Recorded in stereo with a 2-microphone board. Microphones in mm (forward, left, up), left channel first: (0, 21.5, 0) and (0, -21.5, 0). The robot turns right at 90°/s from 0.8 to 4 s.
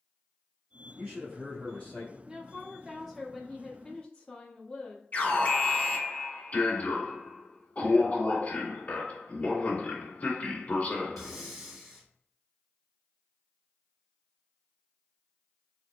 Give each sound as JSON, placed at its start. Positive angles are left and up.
{"t": 1.0, "sound": "a man speaking", "azimuth_deg": -30, "distance_m": 1.5}
{"t": 2.3, "sound": "a woman speaking", "side_deg": -25, "distance_m": 1.1}
{"t": 5.1, "sound": "an alarm", "side_deg": 40, "distance_m": 2.0}
{"t": 11.2, "sound": "breathing", "side_deg": -10, "distance_m": 1.3}